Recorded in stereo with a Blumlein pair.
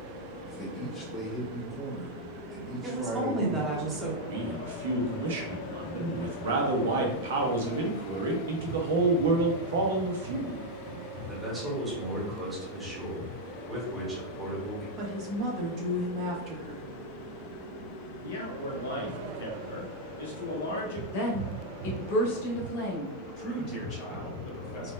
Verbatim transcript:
They each lay hidden in a corner. It was only that I was so... Being a few commissioner in London with rather wide powers of inquiry into the whole world problem of fuel. The vessel was moored close to the shore, with which a portable... But his mother drew him after her. The outward life of Kepler is to a large... Then it burst into flame. True, dear child.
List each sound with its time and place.
0.5 s a man speaking: 30° left, 2 m; by 3.8 s 35° right, 2 m
2.8 s a woman speaking: 10° right, 1.7 m
4.3 s a man speaking: 60° right, 1.3 m
11.3 s a man speaking: 10° right, 2.5 m
15.0 s a woman speaking: 40° right, 1.4 m
18.2 s a man speaking: 60° left, 1.6 m
21.1 s a woman speaking: 50° left, 1.5 m
23.4 s a man speaking: 40° left, 2 m